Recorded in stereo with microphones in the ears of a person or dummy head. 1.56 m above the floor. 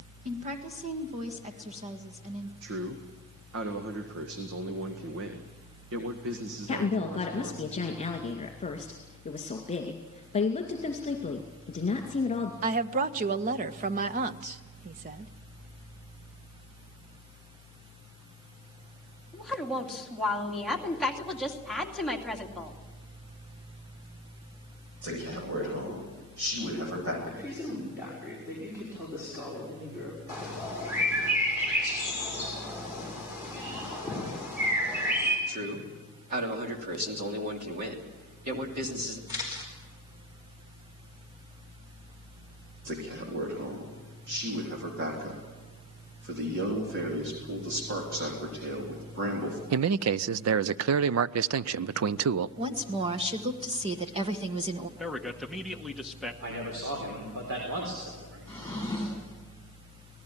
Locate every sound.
0.2 s a woman speaking: 40° right (ahead or behind), 1.6 m
2.6 s a man speaking: 70° right (ahead or behind), 1.6 m
6.7 s a woman speaking: 35° left (ahead or behind), 2 m
12.6 s a woman speaking: 40° right (ahead or behind), 1.0 m
19.3 s a woman speaking: 5° right (ahead or behind), 2.5 m
25.0 s a man speaking: 65° right (ahead or behind), 9.5 m
27.2 s a man speaking: 15° right (ahead or behind), 5.5 m
30.3 s a bird: 10° right (ahead or behind), 6.5 m
35.5 s a man speaking: 55° right (ahead or behind), 2.5 m
39.3 s a camera shutter: 25° right (ahead or behind), 5 m
42.9 s a man speaking: 65° right (ahead or behind), 3.5 m
49.7 s a man speaking: 80° right, 0.5 m
52.6 s a woman speaking: 35° right (ahead or behind), 1.1 m
55.0 s a man speaking: 5° right (ahead or behind), 0.9 m
56.4 s a man speaking: 70° right (ahead or behind), 4 m
58.5 s a drawer: 10° left (ahead or behind), 8.5 m